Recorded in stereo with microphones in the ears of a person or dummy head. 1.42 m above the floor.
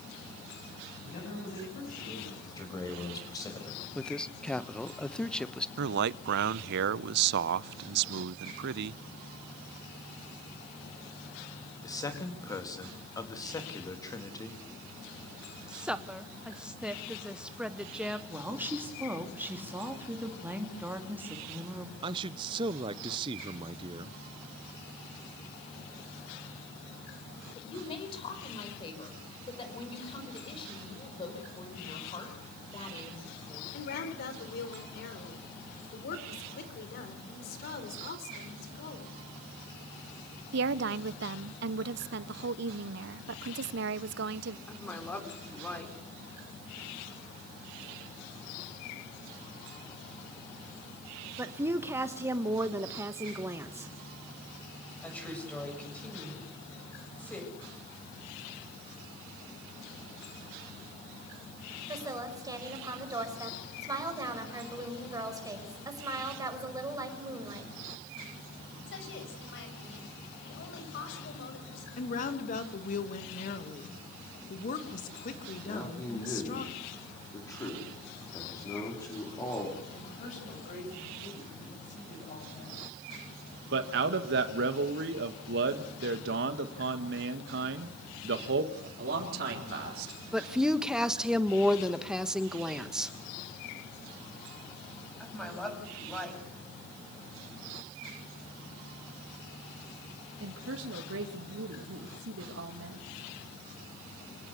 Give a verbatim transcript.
The gray was precipitate. With this capital, a third ship was... Her light brown hair was soft and smooth and pretty. The second person of the secular trinity. Supper, I sniffed as I spread the jam. While she spoke, she saw through the blank darkness a glimmer of... I should so like to see her, my dear. You may talk in my favor, but that when you come to the issue, you will vote according to your heart. That is... And round about the wheel went narrowly. The work was quickly done, and the straw was also to gold. Pierre dined with them, and would have spent the whole evening there, but Princess Mary was going to... My love, is right. But few cast him more than a passing glance. A true story continued. Sit. Priscilla, standing upon the doorstep, smiled down on her gloomy girl's face, a smile that was a little like moonlight. Such is, in my opinion, the only possible motive. And round about the wheel went narrowly. The work was quickly done. Now, the straw. The truth that is known to all. Personal praise. But out of that revelry of blood there dawned upon mankind the hope. A long time passed. But few cast him more than a passing glance. Of my love of life. In personal grace and beauty, he exceeded all men.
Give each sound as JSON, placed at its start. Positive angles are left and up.
{"t": 1.0, "sound": "a man speaking", "side_deg": 55, "distance_m": 8.5}
{"t": 2.4, "sound": "a man speaking", "side_deg": 20, "distance_m": 6.0}
{"t": 4.0, "sound": "a man speaking", "side_deg": 5, "distance_m": 1.0}
{"t": 5.8, "sound": "a man speaking", "side_deg": -65, "distance_m": 0.6}
{"t": 11.8, "sound": "a man speaking", "side_deg": 25, "distance_m": 2.5}
{"t": 15.7, "sound": "a woman speaking", "side_deg": -5, "distance_m": 0.8}
{"t": 18.3, "sound": "a woman speaking", "side_deg": -10, "distance_m": 3.0}
{"t": 22.0, "sound": "a man speaking", "side_deg": -30, "distance_m": 0.6}
{"t": 27.6, "sound": "a woman speaking", "side_deg": 30, "distance_m": 5.0}
{"t": 33.7, "sound": "a woman speaking", "side_deg": 55, "distance_m": 4.0}
{"t": 40.5, "sound": "a woman speaking", "side_deg": -65, "distance_m": 0.8}
{"t": 44.7, "sound": "a woman speaking", "side_deg": 15, "distance_m": 5.0}
{"t": 51.4, "sound": "a woman speaking", "side_deg": -10, "distance_m": 0.9}
{"t": 55.0, "sound": "a woman speaking", "side_deg": 10, "distance_m": 8.0}
{"t": 61.9, "sound": "a woman speaking", "side_deg": -20, "distance_m": 5.5}
{"t": 68.9, "sound": "a woman speaking", "side_deg": 70, "distance_m": 7.0}
{"t": 72.0, "sound": "a woman speaking", "side_deg": 45, "distance_m": 2.0}
{"t": 75.7, "sound": "a man speaking", "side_deg": 20, "distance_m": 4.0}
{"t": 79.9, "sound": "a woman speaking", "side_deg": 45, "distance_m": 9.0}
{"t": 83.7, "sound": "a man speaking", "side_deg": -70, "distance_m": 1.4}
{"t": 89.0, "sound": "a man speaking", "side_deg": -60, "distance_m": 3.5}
{"t": 90.3, "sound": "a woman speaking", "side_deg": -10, "distance_m": 1.3}
{"t": 95.2, "sound": "a woman speaking", "side_deg": 5, "distance_m": 7.5}
{"t": 100.4, "sound": "a woman speaking", "side_deg": -75, "distance_m": 2.5}